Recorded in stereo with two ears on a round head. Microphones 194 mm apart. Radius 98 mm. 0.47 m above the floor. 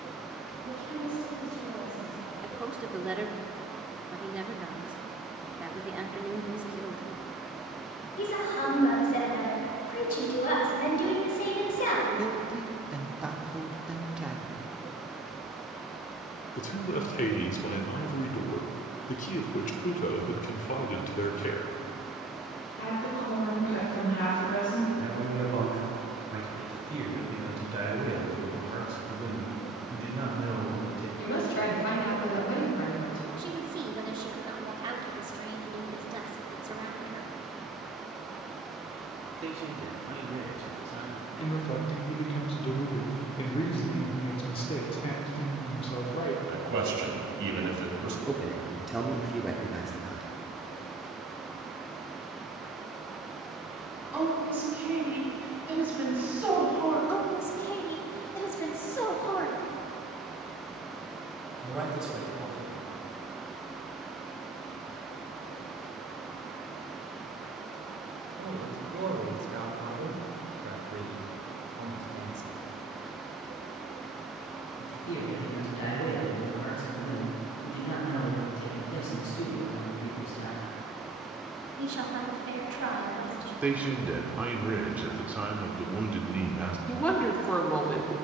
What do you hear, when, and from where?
0.6 s a woman speaking: 35° right (ahead or behind), 2.5 m; by 2.3 s 5° left (ahead or behind), 2 m
2.4 s a woman speaking: 5° right (ahead or behind), 0.7 m
8.2 s a woman speaking: 40° left (ahead or behind), 1.8 m
12.2 s a woman speaking: 5° right (ahead or behind), 0.7 m
16.6 s a man speaking: 35° left (ahead or behind), 0.9 m
22.8 s a woman speaking: 55° left (ahead or behind), 2 m
25.0 s a man speaking: 75° right (ahead or behind), 2.5 m
26.6 s a man speaking: 25° right (ahead or behind), 2 m
31.2 s a woman speaking: 60° left (ahead or behind), 2.5 m
33.4 s a woman speaking: 20° right (ahead or behind), 1.2 m
39.4 s a man speaking: 30° right (ahead or behind), 0.9 m
41.4 s a man speaking: 25° left (ahead or behind), 1.2 m
46.5 s a man speaking: 60° right (ahead or behind), 2.5 m
48.3 s a man speaking: centre (ahead or behind), 0.9 m
54.1 s a woman speaking: 10° right (ahead or behind), 3 m
57.1 s a woman speaking: 10° left (ahead or behind), 1.3 m
61.6 s a man speaking: 5° right (ahead or behind), 3 m
68.4 s a man speaking: 55° right (ahead or behind), 1.7 m
74.8 s a man speaking: 75° left (ahead or behind), 4 m
81.8 s a woman speaking: 75° right (ahead or behind), 2.5 m
83.6 s a man speaking: 10° right (ahead or behind), 0.9 m
86.9 s a woman speaking: 5° left (ahead or behind), 0.8 m